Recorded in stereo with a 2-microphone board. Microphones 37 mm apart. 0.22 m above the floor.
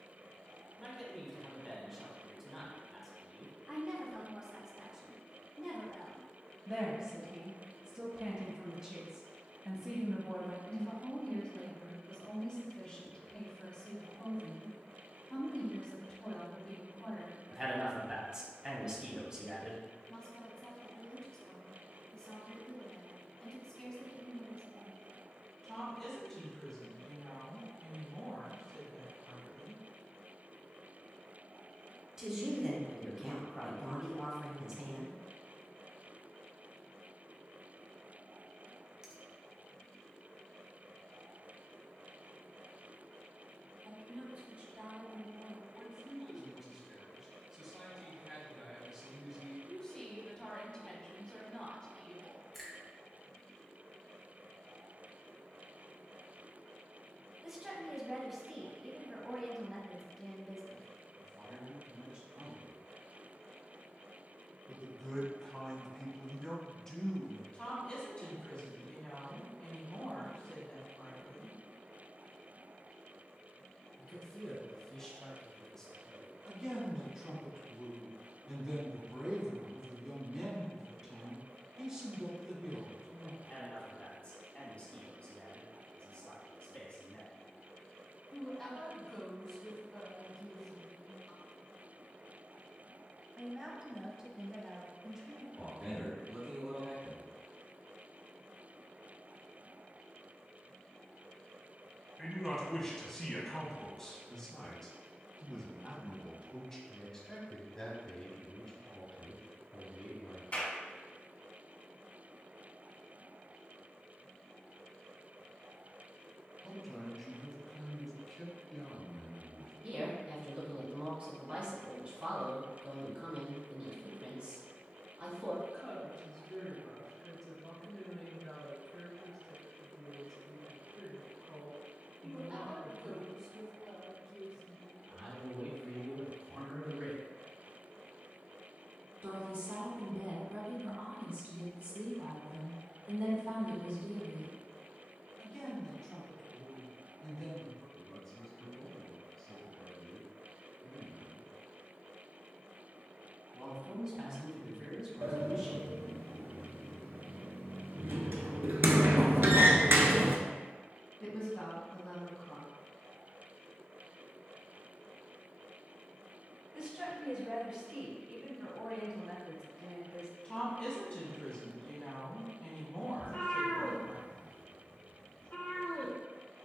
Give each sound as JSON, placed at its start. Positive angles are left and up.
{"t": 0.8, "sound": "a man speaking", "side_deg": 0, "distance_m": 1.1}
{"t": 3.7, "sound": "a woman speaking", "side_deg": -20, "distance_m": 1.7}
{"t": 6.7, "sound": "a woman speaking", "side_deg": -20, "distance_m": 0.9}
{"t": 10.7, "sound": "a woman speaking", "side_deg": 35, "distance_m": 1.2}
{"t": 17.5, "sound": "a man speaking", "side_deg": -20, "distance_m": 1.1}
{"t": 20.1, "sound": "a woman speaking", "side_deg": 25, "distance_m": 1.5}
{"t": 25.6, "sound": "a woman speaking", "side_deg": 15, "distance_m": 1.7}
{"t": 32.2, "sound": "a woman speaking", "side_deg": -10, "distance_m": 1.1}
{"t": 39.0, "sound": "a finger snap", "side_deg": -15, "distance_m": 0.9}
{"t": 43.8, "sound": "a woman speaking", "side_deg": -40, "distance_m": 1.4}
{"t": 45.7, "sound": "a man speaking", "side_deg": -10, "distance_m": 1.7}
{"t": 49.7, "sound": "a woman speaking", "side_deg": 20, "distance_m": 1.0}
{"t": 52.5, "sound": "a finger snap", "side_deg": 5, "distance_m": 1.5}
{"t": 57.4, "sound": "a woman speaking", "side_deg": -5, "distance_m": 1.1}
{"t": 61.2, "sound": "a man speaking", "side_deg": -35, "distance_m": 1.3}
{"t": 64.7, "sound": "a man speaking", "side_deg": 15, "distance_m": 1.0}
{"t": 67.5, "sound": "a woman speaking", "side_deg": 35, "distance_m": 1.5}
{"t": 74.0, "sound": "a man speaking", "side_deg": 15, "distance_m": 1.0}
{"t": 76.5, "sound": "a woman speaking", "side_deg": -20, "distance_m": 1.3}
{"t": 83.4, "sound": "a man speaking", "side_deg": 40, "distance_m": 1.6}
{"t": 88.3, "sound": "a woman speaking", "side_deg": 10, "distance_m": 1.3}
{"t": 93.4, "sound": "a woman speaking", "side_deg": -10, "distance_m": 1.1}
{"t": 95.6, "sound": "a man speaking", "side_deg": -20, "distance_m": 1.6}
{"t": 102.2, "sound": "a man speaking", "side_deg": 15, "distance_m": 1.5}
{"t": 104.3, "sound": "a man speaking", "side_deg": 15, "distance_m": 1.0}
{"t": 106.9, "sound": "a man speaking", "side_deg": 15, "distance_m": 1.1}
{"t": 110.5, "sound": "a clap", "side_deg": 45, "distance_m": 1.6}
{"t": 116.6, "sound": "a man speaking", "side_deg": 5, "distance_m": 0.9}
{"t": 119.8, "sound": "a woman speaking", "side_deg": -35, "distance_m": 1.6}
{"t": 125.6, "sound": "a woman speaking", "side_deg": 10, "distance_m": 1.1}
{"t": 132.2, "sound": "a woman speaking", "side_deg": -20, "distance_m": 1.2}
{"t": 135.1, "sound": "a man speaking", "side_deg": -25, "distance_m": 1.7}
{"t": 139.2, "sound": "a woman speaking", "side_deg": -55, "distance_m": 1.8}
{"t": 145.4, "sound": "a woman speaking", "side_deg": 25, "distance_m": 1.5}
{"t": 148.0, "sound": "a man speaking", "side_deg": 15, "distance_m": 1.9}
{"t": 153.5, "sound": "a man speaking", "side_deg": -20, "distance_m": 1.6}
{"t": 155.2, "sound": "a sliding door", "side_deg": -75, "distance_m": 0.5}
{"t": 161.2, "sound": "a woman speaking", "side_deg": 35, "distance_m": 1.2}
{"t": 166.7, "sound": "a woman speaking", "side_deg": -25, "distance_m": 1.4}
{"t": 170.4, "sound": "a woman speaking", "side_deg": 35, "distance_m": 1.4}
{"t": 173.2, "sound": "a cat meowing", "side_deg": 55, "distance_m": 1.5}